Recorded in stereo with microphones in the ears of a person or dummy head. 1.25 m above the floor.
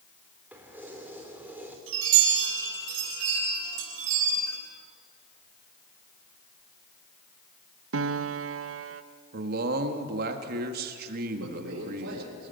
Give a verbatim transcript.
Her long black hair streamed on the breeze.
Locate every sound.
0.5 s keys jangling: 10° right (ahead or behind), 2.5 m
1.9 s a chime: 85° right, 7 m
7.9 s a piano: 80° right, 0.8 m
9.3 s a man speaking: 55° right (ahead or behind), 2 m
11.4 s a man speaking: 75° right (ahead or behind), 4.5 m